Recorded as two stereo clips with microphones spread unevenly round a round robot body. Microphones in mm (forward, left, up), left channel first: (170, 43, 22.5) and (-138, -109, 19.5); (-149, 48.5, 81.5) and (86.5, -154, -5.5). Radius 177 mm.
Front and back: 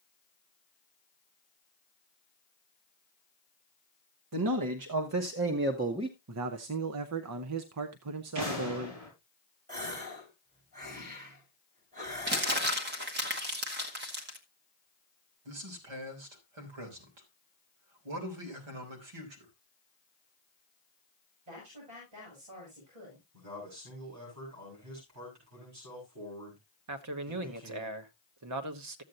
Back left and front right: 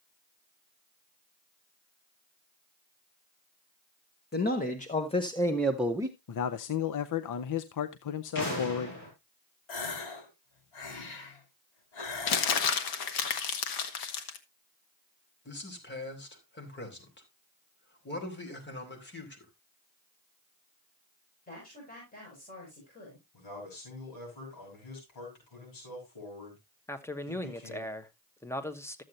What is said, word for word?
The knowledge of this amiable weak without a single effort on his part to put himself forward. This is past and present. What of the economic future? Thatcher backed out as far as he could. Without a single effort on his part to put himself forward. After renewing its air, the Nautilus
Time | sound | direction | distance
4.3 | a man speaking | 155° right | 1.3 m
6.3 | a man speaking | 170° left | 0.6 m
8.3 | an explosion | 165° right | 8 m
9.7 | a gasp | 135° left | 3 m
12.3 | crumpling | 150° left | 1.3 m
15.4 | a man speaking | 165° right | 3.5 m
21.5 | a woman speaking | 155° right | 5.5 m
23.3 | a man speaking | 160° left | 6 m
26.9 | a man speaking | 130° right | 1.2 m